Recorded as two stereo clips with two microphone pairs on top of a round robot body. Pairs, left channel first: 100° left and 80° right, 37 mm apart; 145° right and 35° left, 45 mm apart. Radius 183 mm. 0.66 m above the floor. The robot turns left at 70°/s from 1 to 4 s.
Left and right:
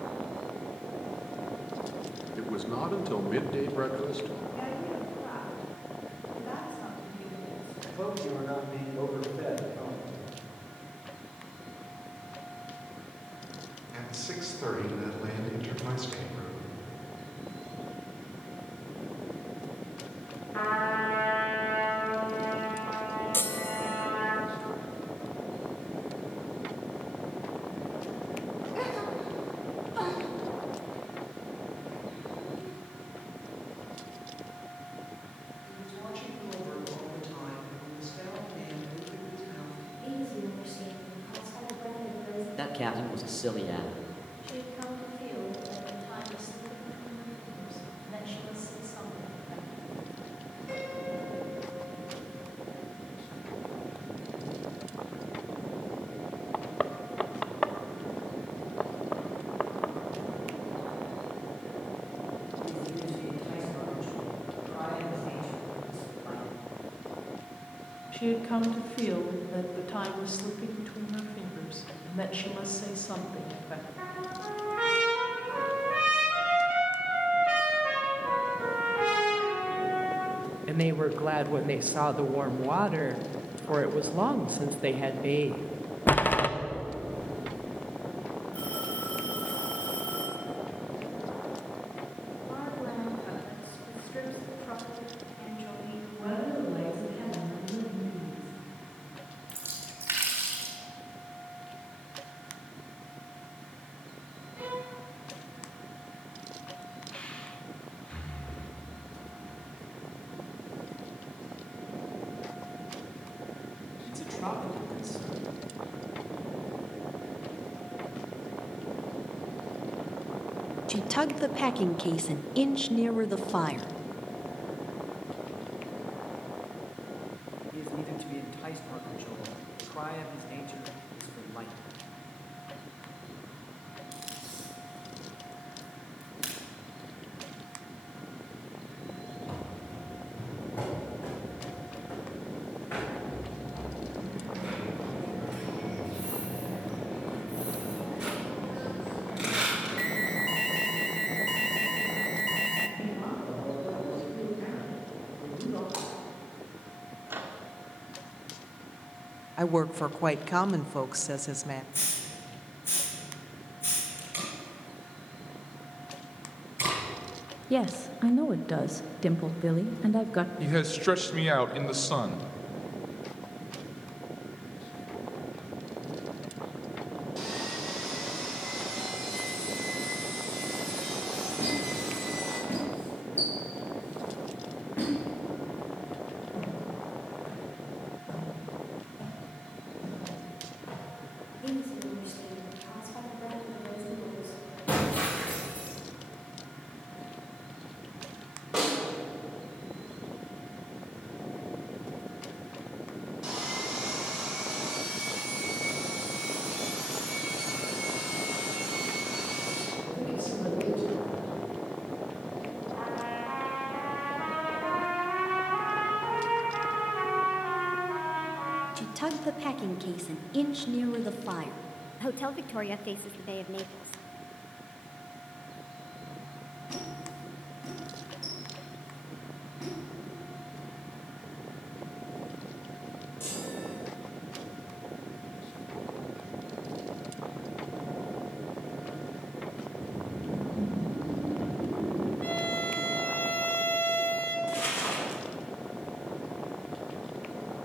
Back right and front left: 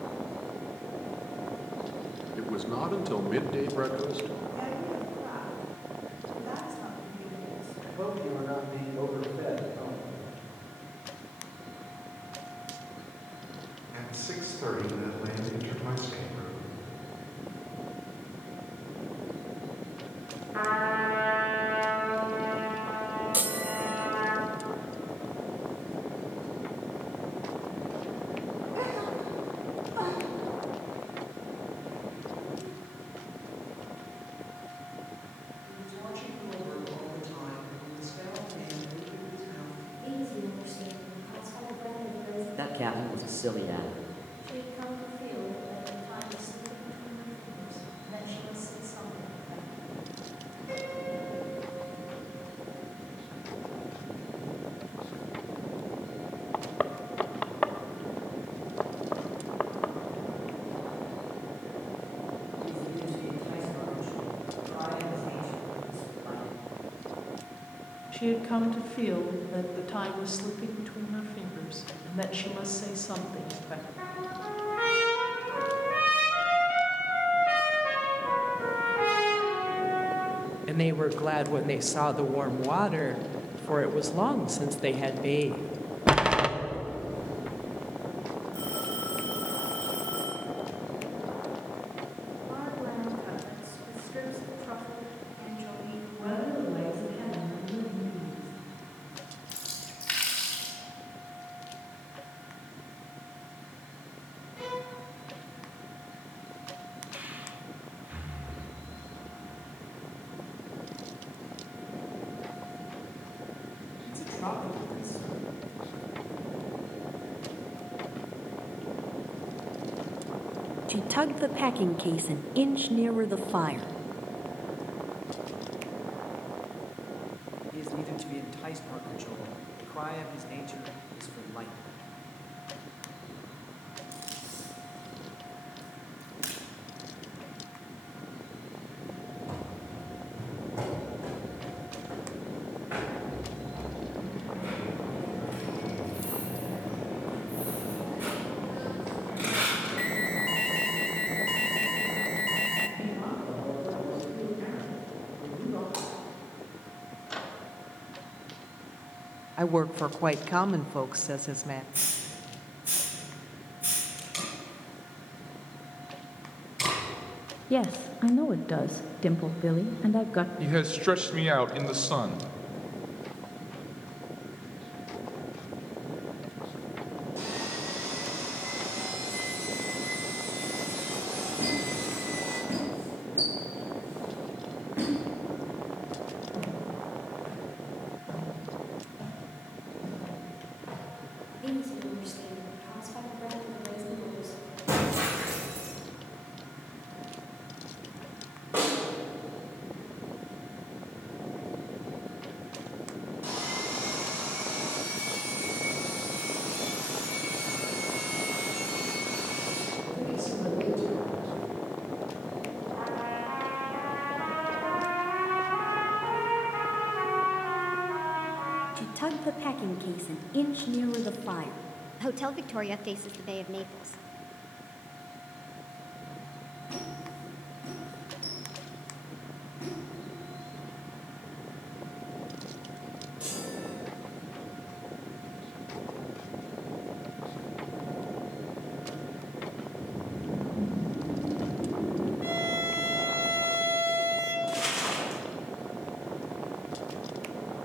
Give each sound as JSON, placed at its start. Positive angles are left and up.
{"t": 2.4, "sound": "a man speaking", "azimuth_deg": 170, "distance_m": 1.2}
{"t": 4.5, "sound": "a woman speaking", "azimuth_deg": 55, "distance_m": 2.0}
{"t": 7.8, "sound": "a man speaking", "azimuth_deg": 20, "distance_m": 2.5}
{"t": 13.9, "sound": "a man speaking", "azimuth_deg": 0, "distance_m": 3.0}
{"t": 20.5, "sound": "a trumpet", "azimuth_deg": 85, "distance_m": 2.5}
{"t": 23.3, "sound": "a chime", "azimuth_deg": 85, "distance_m": 0.8}
{"t": 28.8, "sound": "a gasp", "azimuth_deg": 15, "distance_m": 1.1}
{"t": 35.7, "sound": "a woman speaking", "azimuth_deg": 35, "distance_m": 3.5}
{"t": 40.0, "sound": "a woman speaking", "azimuth_deg": 30, "distance_m": 5.0}
{"t": 42.6, "sound": "a man speaking", "azimuth_deg": 20, "distance_m": 1.4}
{"t": 44.4, "sound": "a woman speaking", "azimuth_deg": 35, "distance_m": 3.0}
{"t": 50.7, "sound": "a piano", "azimuth_deg": 20, "distance_m": 5.0}
{"t": 56.5, "sound": "knocking", "azimuth_deg": 160, "distance_m": 0.6}
{"t": 62.6, "sound": "a man speaking", "azimuth_deg": 25, "distance_m": 3.0}
{"t": 68.1, "sound": "a woman speaking", "azimuth_deg": 150, "distance_m": 1.4}
{"t": 74.0, "sound": "a trumpet", "azimuth_deg": -15, "distance_m": 3.5}
{"t": 80.7, "sound": "a woman speaking", "azimuth_deg": -50, "distance_m": 0.7}
{"t": 86.1, "sound": "a door slam", "azimuth_deg": 100, "distance_m": 0.7}
{"t": 88.5, "sound": "a phone ringing", "azimuth_deg": 45, "distance_m": 4.0}
{"t": 92.5, "sound": "a woman speaking", "azimuth_deg": 60, "distance_m": 2.0}
{"t": 96.2, "sound": "a woman speaking", "azimuth_deg": -30, "distance_m": 4.5}
{"t": 99.5, "sound": "a splash", "azimuth_deg": -75, "distance_m": 1.1}
{"t": 104.6, "sound": "a violin", "azimuth_deg": -40, "distance_m": 0.9}
{"t": 107.1, "sound": "breathing", "azimuth_deg": 55, "distance_m": 1.0}
{"t": 114.0, "sound": "a man speaking", "azimuth_deg": 170, "distance_m": 1.7}
{"t": 120.9, "sound": "a woman speaking", "azimuth_deg": 35, "distance_m": 0.5}
{"t": 127.7, "sound": "a man speaking", "azimuth_deg": 135, "distance_m": 1.4}
{"t": 134.1, "sound": "tape being pulled", "azimuth_deg": 5, "distance_m": 0.6}
{"t": 139.5, "sound": "running footsteps", "azimuth_deg": 40, "distance_m": 1.8}
{"t": 144.2, "sound": "a dropped coin", "azimuth_deg": -5, "distance_m": 4.0}
{"t": 150.0, "sound": "an alarm", "azimuth_deg": 155, "distance_m": 1.5}
{"t": 153.0, "sound": "a man speaking", "azimuth_deg": 90, "distance_m": 2.5}
{"t": 155.9, "sound": "a splash", "azimuth_deg": -20, "distance_m": 3.0}
{"t": 157.3, "sound": "a microwave", "azimuth_deg": -65, "distance_m": 1.1}
{"t": 159.6, "sound": "a woman speaking", "azimuth_deg": 5, "distance_m": 0.5}
{"t": 161.9, "sound": "a hiss", "azimuth_deg": 85, "distance_m": 3.0}
{"t": 164.2, "sound": "tape being pulled", "azimuth_deg": -50, "distance_m": 3.5}
{"t": 167.7, "sound": "a woman speaking", "azimuth_deg": -175, "distance_m": 0.5}
{"t": 170.6, "sound": "a man speaking", "azimuth_deg": 20, "distance_m": 0.8}
{"t": 177.4, "sound": "sawing", "azimuth_deg": 15, "distance_m": 3.0}
{"t": 181.6, "sound": "a squeak", "azimuth_deg": 70, "distance_m": 4.0}
{"t": 186.6, "sound": "footsteps", "azimuth_deg": 110, "distance_m": 2.5}
{"t": 191.6, "sound": "a woman speaking", "azimuth_deg": 120, "distance_m": 2.5}
{"t": 194.9, "sound": "breaking glass", "azimuth_deg": 50, "distance_m": 3.0}
{"t": 198.7, "sound": "a snare drum", "azimuth_deg": 5, "distance_m": 4.0}
{"t": 203.4, "sound": "sawing", "azimuth_deg": -5, "distance_m": 4.0}
{"t": 210.1, "sound": "a man speaking", "azimuth_deg": 60, "distance_m": 5.0}
{"t": 212.9, "sound": "a trumpet", "azimuth_deg": -5, "distance_m": 1.5}
{"t": 219.0, "sound": "a woman speaking", "azimuth_deg": -170, "distance_m": 0.8}
{"t": 222.2, "sound": "a woman speaking", "azimuth_deg": 95, "distance_m": 0.5}
{"t": 226.9, "sound": "a squeak", "azimuth_deg": 10, "distance_m": 5.5}
{"t": 233.4, "sound": "a chime", "azimuth_deg": 95, "distance_m": 4.0}
{"t": 240.0, "sound": "a whoosh", "azimuth_deg": -30, "distance_m": 2.5}
{"t": 242.4, "sound": "a violin", "azimuth_deg": 65, "distance_m": 2.0}
{"t": 244.7, "sound": "crumpling", "azimuth_deg": 115, "distance_m": 2.5}